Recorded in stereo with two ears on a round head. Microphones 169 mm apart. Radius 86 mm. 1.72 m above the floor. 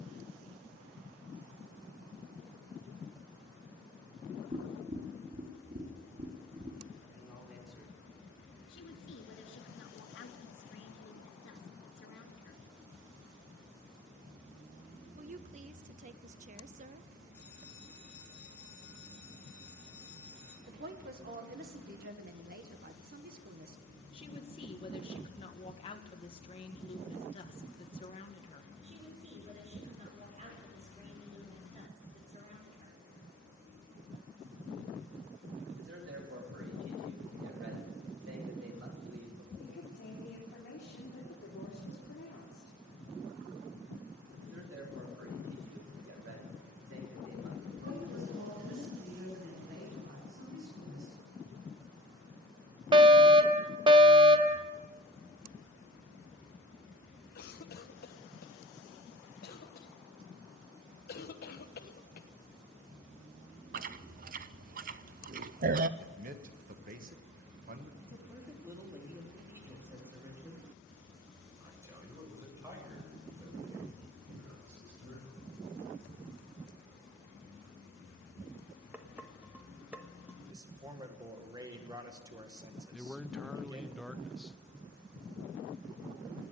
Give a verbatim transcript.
Take this chair, sir. The point was all innocently germinated by the Sunday school lesson. She would see whether she could not walk out of the strange luminous dusk that surrounded her. She would see whether she could not walk out of the strange luminous dusk that surrounded her. Is there therefore for each of you at present say that they must leave? We contain the information that the divorce was pronounced. Is there therefore for each of you admit the basic, fundamental. The perfect little lady of the said Sir Richard. I tell you, it was a tiger, said the lady, her sister. This formidable raid brought us to our senses. They were entirely in darkness.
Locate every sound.
4.5 s tapping: 35° right (ahead or behind), 3 m
7.0 s a man speaking: 5° right (ahead or behind), 5.5 m
8.7 s a woman speaking: 70° left (ahead or behind), 2 m
15.2 s a woman speaking: 40° right (ahead or behind), 0.7 m
17.3 s a bell: 10° left (ahead or behind), 3 m
20.7 s a woman speaking: 50° right (ahead or behind), 1.6 m
24.1 s a woman speaking: 30° left (ahead or behind), 1.5 m
28.8 s a woman speaking: 40° right (ahead or behind), 6 m
35.7 s a man speaking: 65° right (ahead or behind), 4 m
39.6 s a woman speaking: 60° left (ahead or behind), 3.5 m
44.3 s a man speaking: 80° right, 4 m
47.6 s a woman speaking: 45° right (ahead or behind), 8.5 m
52.9 s a fire alarm: 25° right (ahead or behind), 0.8 m
57.4 s a cough: 55° left (ahead or behind), 1.4 m
63.7 s chewing: 45° right (ahead or behind), 0.5 m
66.0 s a man speaking: 45° right (ahead or behind), 1.3 m
68.0 s a man speaking: 15° right (ahead or behind), 3.5 m
71.6 s a man speaking: 15° right (ahead or behind), 6.5 m
74.3 s a man speaking: 85° right, 10 m
78.9 s dishes clattering: 5° right (ahead or behind), 1.1 m
80.5 s a man speaking: 20° right (ahead or behind), 1.8 m
82.9 s a man speaking: centre (ahead or behind), 0.6 m